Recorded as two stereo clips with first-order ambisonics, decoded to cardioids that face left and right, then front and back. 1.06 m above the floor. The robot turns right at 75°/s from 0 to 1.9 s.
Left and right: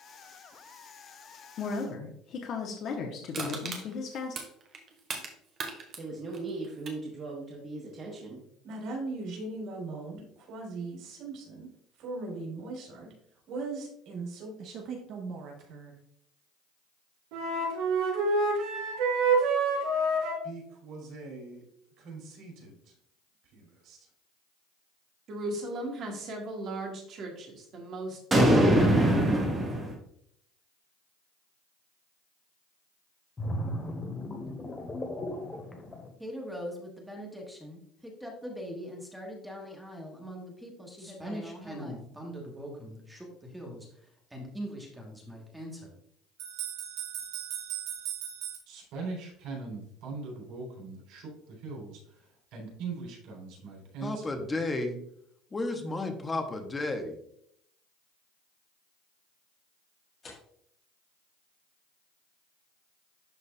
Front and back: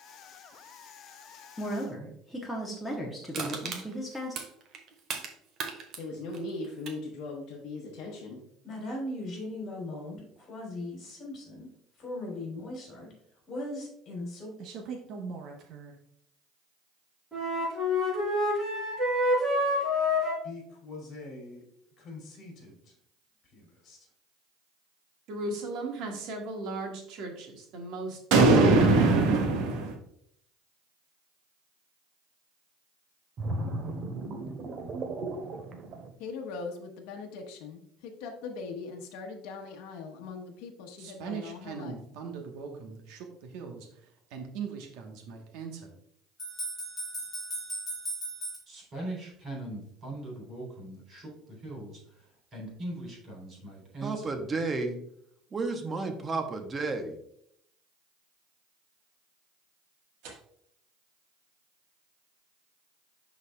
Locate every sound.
1.6 s a woman speaking: 60° left, 0.8 m; by 4.3 s 85° left, 0.8 m
3.3 s crushing: 140° right, 1.0 m
6.0 s a woman speaking: 30° right, 1.1 m
8.6 s a woman speaking: 55° right, 3 m
14.6 s a woman speaking: 135° right, 0.8 m
17.3 s a flute: 90° right, 4 m
20.4 s a man speaking: 50° right, 3 m
25.3 s a woman speaking: 140° right, 1.7 m
28.3 s an explosion: 165° right, 1.2 m
33.4 s a splash: 155° left, 0.9 m
36.2 s a woman speaking: 5° right, 1.0 m
41.0 s a man speaking: 170° right, 1.1 m
46.4 s a bell: 75° right, 2.5 m
48.7 s a man speaking: 115° right, 3.5 m
54.0 s a man speaking: 145° left, 0.6 m
60.2 s tearing paper: 160° left, 1.9 m